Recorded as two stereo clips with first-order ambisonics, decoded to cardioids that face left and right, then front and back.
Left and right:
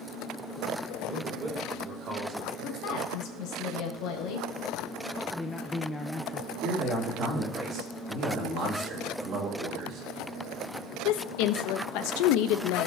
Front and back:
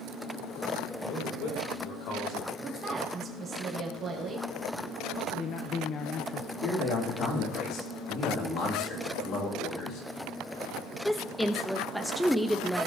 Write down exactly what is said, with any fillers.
What's that? asked Miss Lydia politely. Hopefully not being our natural. Here they are to dominate the place. We are the monsters of lower orders. This insolent question needed no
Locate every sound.
1.0 s a man speaking: 20° right, 3 m; by 2.5 s 40° right, 1.9 m
2.6 s a woman speaking: 115° left, 2.5 m
5.1 s a man speaking: 10° left, 0.5 m
6.6 s a man speaking: 40° right, 2.5 m
11.1 s a woman speaking: 90° left, 0.7 m